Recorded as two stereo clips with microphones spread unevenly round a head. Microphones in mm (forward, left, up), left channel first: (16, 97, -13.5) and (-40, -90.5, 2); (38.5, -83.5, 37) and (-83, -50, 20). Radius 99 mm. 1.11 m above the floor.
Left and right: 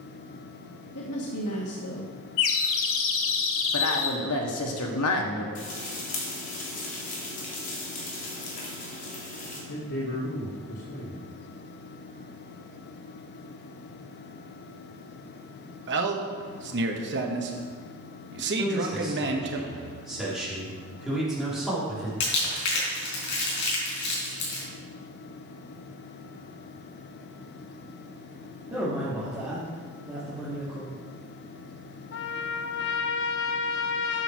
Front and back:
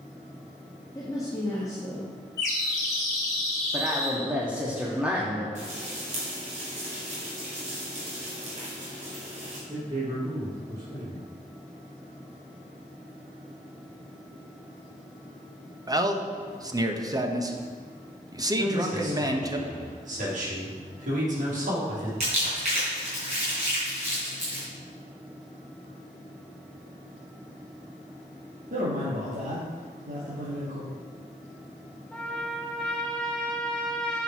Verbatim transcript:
It must be nice, though. But I wouldn't let a sister of mine know. It gave her room to stay. Well, sneered Sadness, you see Who drunken men tell... said she, who eats no salt with it. Never mind about that. That's the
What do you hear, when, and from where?
0.9 s a woman speaking: 60° left, 1.4 m
2.4 s a bird: 55° left, 1.1 m
3.7 s a woman speaking: 80° left, 1.6 m
5.5 s frying: 120° left, 2.5 m
9.7 s a man speaking: 95° left, 2.5 m
15.9 s a man speaking: 140° right, 1.5 m
18.6 s a man speaking: 165° left, 3.5 m
22.2 s crumpling: 105° left, 4 m
28.7 s a man speaking: 170° left, 2.5 m
32.1 s a trumpet: 75° left, 0.7 m